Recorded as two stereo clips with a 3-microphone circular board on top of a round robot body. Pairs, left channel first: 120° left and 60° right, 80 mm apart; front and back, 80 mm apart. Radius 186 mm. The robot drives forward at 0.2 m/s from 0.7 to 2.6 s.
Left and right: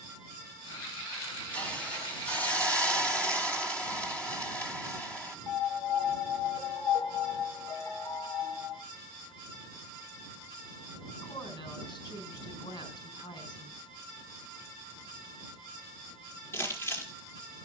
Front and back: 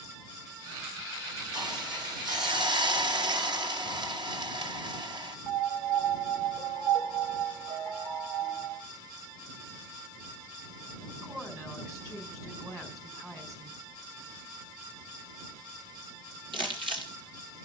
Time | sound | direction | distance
1.5 | a hiss | 170° right | 2.5 m
5.5 | a piano | 155° left | 2.5 m
11.2 | a woman speaking | 130° left | 4.5 m
16.5 | crumpling | 175° right | 3.5 m